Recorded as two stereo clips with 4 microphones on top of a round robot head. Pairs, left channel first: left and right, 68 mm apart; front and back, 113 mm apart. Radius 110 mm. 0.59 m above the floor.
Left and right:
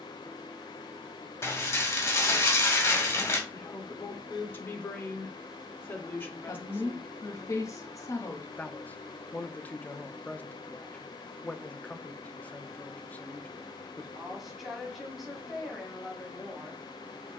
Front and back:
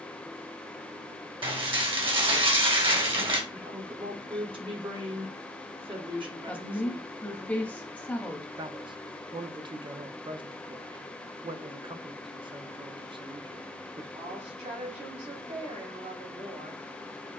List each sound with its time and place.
1.4 s dishes clattering: 140° left, 2.5 m
3.5 s a woman speaking: 145° left, 2 m
6.5 s a woman speaking: 75° left, 1.5 m
8.6 s a man speaking: 150° left, 0.9 m
14.2 s a woman speaking: straight behind, 5.5 m